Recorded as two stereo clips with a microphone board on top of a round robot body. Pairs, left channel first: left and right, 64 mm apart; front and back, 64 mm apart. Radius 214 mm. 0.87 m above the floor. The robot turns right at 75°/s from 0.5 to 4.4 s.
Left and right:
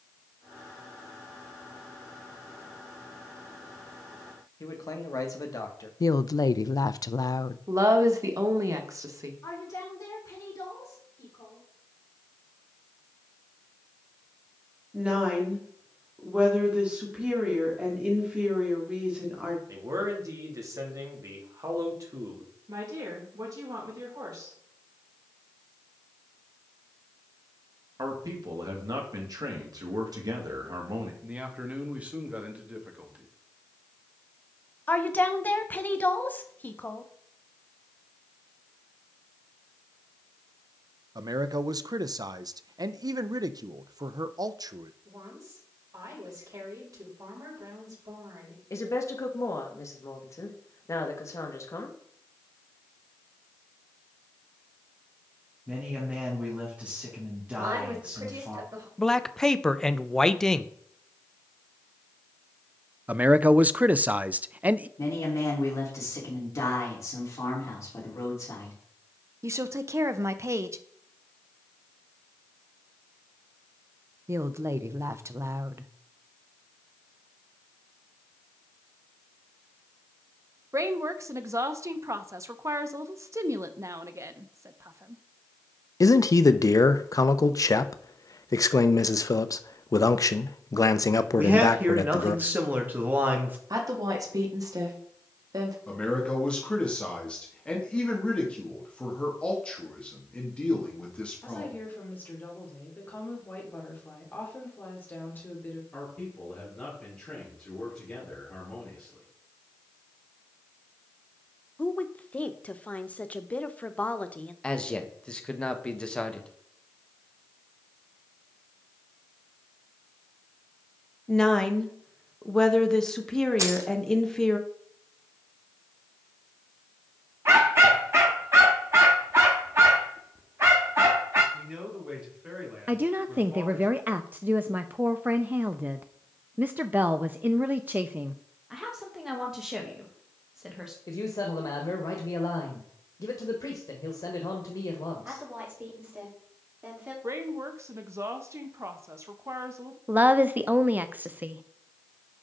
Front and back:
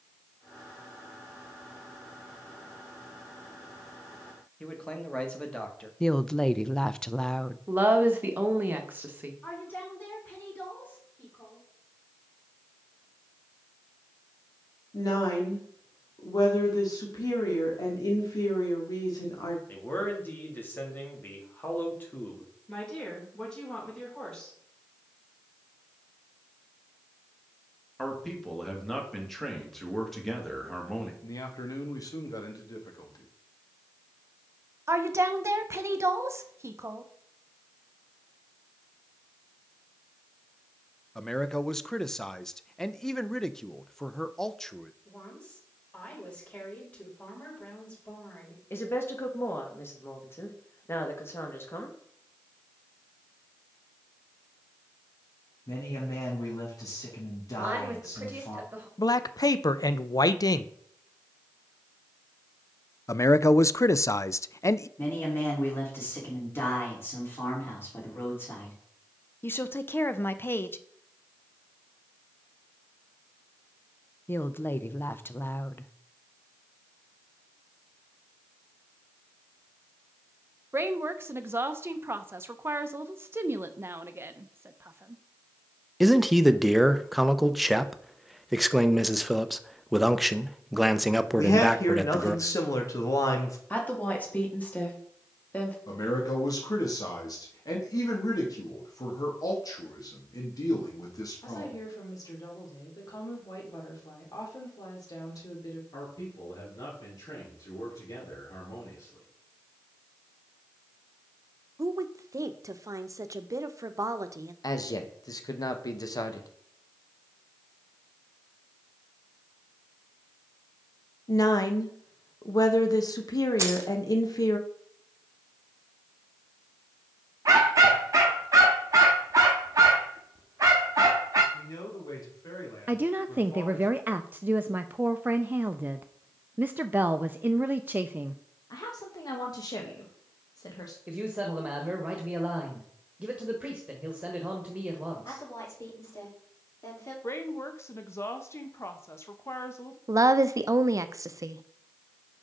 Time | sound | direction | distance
4.6 | a man speaking | 75° left | 1.9 m
6.0 | a woman speaking | 80° left | 0.5 m
7.7 | a woman speaking | 120° right | 1.5 m
9.4 | a woman speaking | 60° left | 4.5 m
14.9 | a woman speaking | 20° right | 2 m
19.7 | a man speaking | 60° right | 2.5 m
22.7 | a woman speaking | 75° right | 5 m
28.0 | a man speaking | 85° right | 2 m
31.2 | a man speaking | 25° right | 1.7 m
34.9 | a woman speaking | 145° left | 1.3 m
41.1 | a man speaking | 85° right | 0.6 m
45.0 | a woman speaking | 70° right | 5.5 m
48.7 | a woman speaking | 50° left | 1.9 m
55.7 | a man speaking | 20° right | 3 m
57.6 | a woman speaking | 120° right | 2 m
59.0 | a man speaking | 5° left | 0.7 m
63.1 | a man speaking | 30° right | 0.5 m
65.0 | a man speaking | 55° left | 3.5 m
69.4 | a woman speaking | 50° right | 0.8 m
74.3 | a woman speaking | 50° right | 0.8 m
80.7 | a woman speaking | 130° right | 0.8 m
86.0 | a man speaking | 90° left | 0.8 m
91.4 | a man speaking | 30° right | 2 m
93.7 | a woman speaking | 65° right | 1.8 m
95.9 | a man speaking | 15° left | 2 m
101.4 | a woman speaking | 30° left | 3 m
105.9 | a man speaking | 15° left | 4 m
111.8 | a woman speaking | 155° left | 0.9 m
114.6 | a man speaking | 15° left | 1.2 m
121.3 | a woman speaking | 10° left | 1.3 m
123.6 | keys jangling | 135° right | 0.6 m
127.5 | a dog barking | 140° right | 0.8 m
131.5 | a man speaking | 20° right | 3 m
132.9 | a woman speaking | 135° right | 0.7 m
138.7 | a woman speaking | 10° right | 1.3 m
141.1 | a man speaking | 110° left | 1.4 m
145.2 | a woman speaking | 30° right | 4 m
147.2 | a woman speaking | 45° right | 1.0 m
150.1 | a woman speaking | 150° right | 0.7 m